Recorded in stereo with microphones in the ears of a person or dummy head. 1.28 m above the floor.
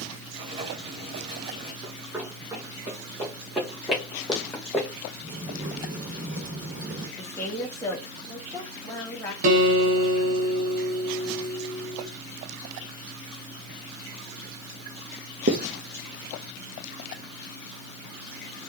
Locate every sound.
0.4 s writing: 30° right (ahead or behind), 2 m
1.8 s running footsteps: 25° right (ahead or behind), 3.5 m; by 4.9 s 10° left (ahead or behind), 3.5 m
5.2 s a crack: 45° right (ahead or behind), 2.5 m
7.2 s a woman speaking: 10° left (ahead or behind), 1.9 m
9.4 s a guitar: 50° right (ahead or behind), 2.5 m
15.5 s writing: 55° right (ahead or behind), 1.6 m